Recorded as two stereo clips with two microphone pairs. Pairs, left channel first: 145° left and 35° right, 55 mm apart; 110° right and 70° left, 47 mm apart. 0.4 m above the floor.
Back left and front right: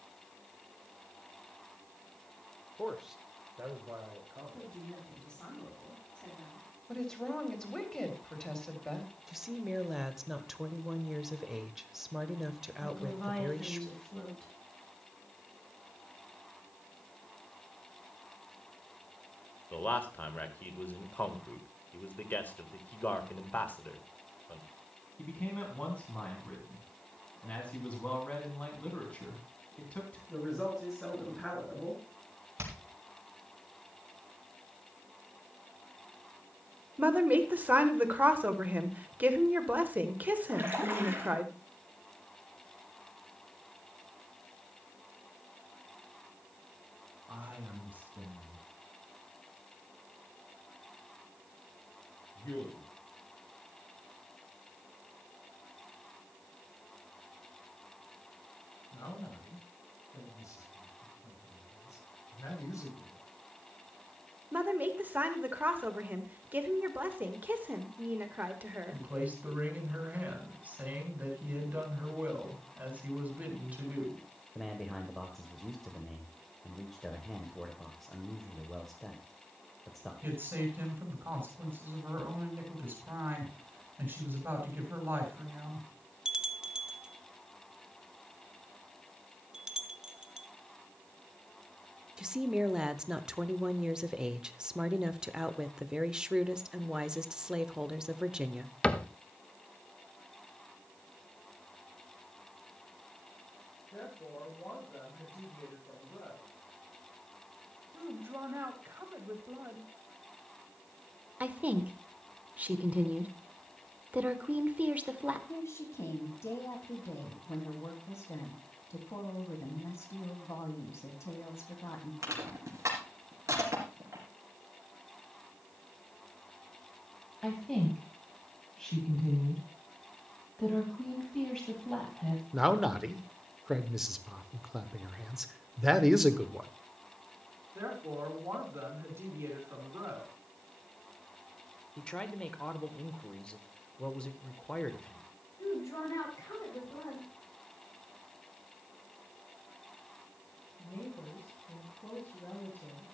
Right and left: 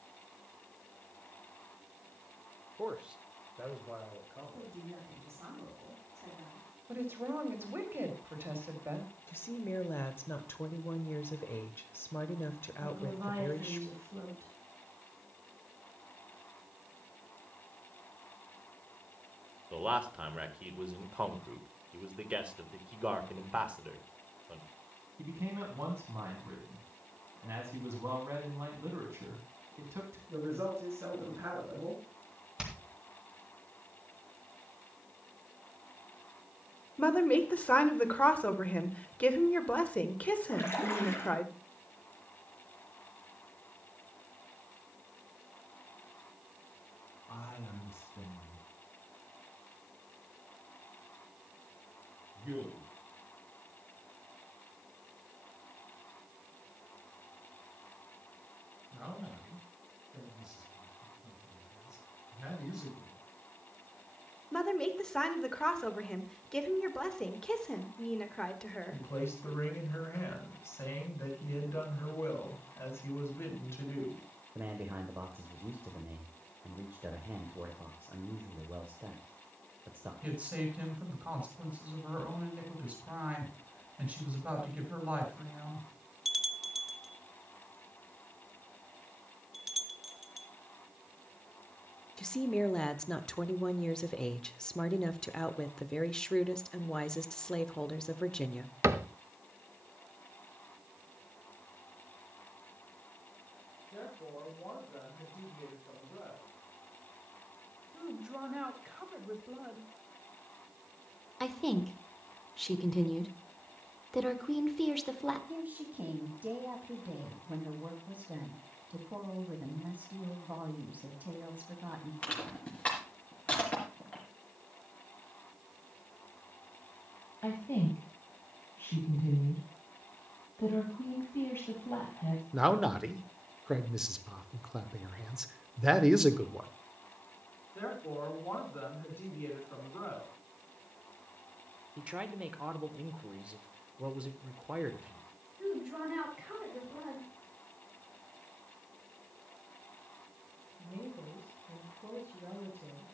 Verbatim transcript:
Of course. That was why I called. But you have been dishonorable, said Ralph. But it's wrong, it's wicked, protested Beth. You see mere lads not twenty-one years of age, smart enough to outwit the very sh- The last time Rakib was in Kongru, he was the guest of the Kigarkan ambassador. But he became at once mind-ridden, and as he was well-read in light literature, it took... T- the result is seldom palatable. Mother, make the sign of the cross over him. Give him your blessing. Kiss him, Nina cried. I understand. Good. Now, that is a good. Mother, make the sign of the cross over him. Give him your blessing. Kiss him, Nina cried to her. He placed the ring in her hand, saying that he had done her will, as he was bidden to do. The man behind the boxes was used to the name, and reached out a hand toward a box unusually well stacked, but stopped. It saved him from the consequences of her own iniquitous crime, and she was about to give her life for him. You see mere lads not twenty-one years of age, smart enough to outwit the very shrewdest and wisest slaveholders of Virginia. Therefore, one of them had deviated from the road. Tube drawn out, covered with blood. I think, she continued, that our queen fears the flat. Here she came day after day when her work was done, to pore over the musty old volumes of tales forgotten. I think, she continued, that our queen fears the flathead. Now, Noddy, cried Missus Popham, clapping her hands, that is a good one. Therefore, one of them had deviated from the road. He tried to make audible inquiries of what was required of him. Tube drawn out, covered with blood. Neighbors and close relatives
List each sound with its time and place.
2.8 s a man speaking: 80° left, 1.1 m; by 4.6 s 20° right, 2.5 m
4.5 s a woman speaking: 70° left, 8 m
6.9 s a woman speaking: 65° left, 2.5 m
9.3 s a woman speaking: 115° right, 1.2 m
12.8 s a woman speaking: 70° left, 6.5 m
19.7 s a man speaking: 115° left, 1.4 m
25.2 s a man speaking: 80° left, 3 m
30.3 s a woman speaking: 60° left, 5 m
32.6 s hammering: 5° right, 3.5 m
37.0 s a woman speaking: 70° right, 1.3 m
40.5 s a splash: 85° right, 3.5 m
47.3 s a man speaking: 90° right, 3 m
52.4 s a man speaking: 115° left, 6.5 m
58.9 s a man speaking: 145° left, 7 m
64.5 s a woman speaking: 45° right, 1.5 m
68.9 s a man speaking: 95° right, 4 m
74.5 s a man speaking: 55° left, 1.3 m
80.2 s a woman speaking: 10° left, 4.5 m
86.2 s a bell: 5° right, 0.8 m
92.2 s a woman speaking: 70° right, 0.7 m
98.8 s a cupboard door: 70° left, 0.6 m
103.9 s a woman speaking: 165° right, 7.5 m
107.9 s a woman speaking: straight ahead, 2 m
111.4 s a woman speaking: 25° right, 1.1 m
115.5 s a woman speaking: 120° left, 2.5 m
122.2 s crushing: 50° right, 4 m
127.4 s a woman speaking: 135° right, 2 m
132.5 s a man speaking: 20° left, 0.9 m
137.8 s a woman speaking: 75° right, 4.5 m
142.0 s a man speaking: 90° left, 1.1 m
145.6 s a woman speaking: 140° left, 8 m
150.8 s a woman speaking: 95° left, 2.5 m